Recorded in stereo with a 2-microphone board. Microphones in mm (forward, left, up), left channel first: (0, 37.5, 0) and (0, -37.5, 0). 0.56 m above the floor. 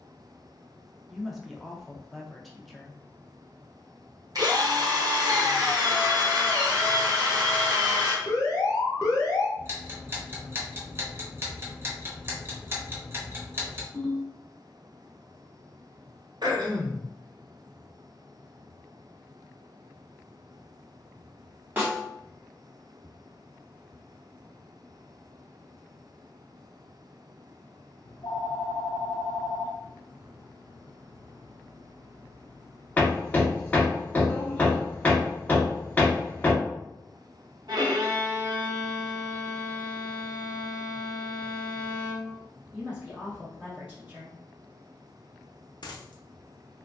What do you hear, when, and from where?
1.1 s a woman speaking: centre (ahead or behind), 0.6 m
4.3 s a drill: 65° right (ahead or behind), 0.9 m
8.3 s an alarm: 50° left (ahead or behind), 1.0 m
9.6 s ticking: 30° right (ahead or behind), 0.7 m
13.9 s a ringtone: 5° left (ahead or behind), 1.2 m
16.4 s throat clearing: 75° right (ahead or behind), 1.1 m
21.8 s a snare drum: 25° right (ahead or behind), 1.4 m
28.1 s a phone ringing: 70° left (ahead or behind), 1.2 m
33.0 s hammering: 20° left (ahead or behind), 0.7 m
37.7 s a violin: 80° right, 1.1 m
42.7 s a woman speaking: 15° right (ahead or behind), 1.0 m
45.8 s a dropped coin: 75° left (ahead or behind), 0.6 m